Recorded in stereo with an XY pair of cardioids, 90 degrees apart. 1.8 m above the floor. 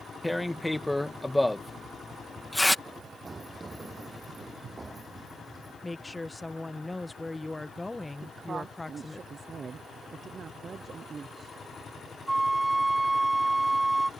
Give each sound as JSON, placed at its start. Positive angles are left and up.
{"t": 0.2, "sound": "tearing paper", "azimuth_deg": 15}
{"t": 2.9, "sound": "running footsteps", "azimuth_deg": -30}
{"t": 5.8, "sound": "a woman speaking", "azimuth_deg": 20}
{"t": 8.2, "sound": "a woman speaking", "azimuth_deg": -40}
{"t": 12.3, "sound": "a flute", "azimuth_deg": -10}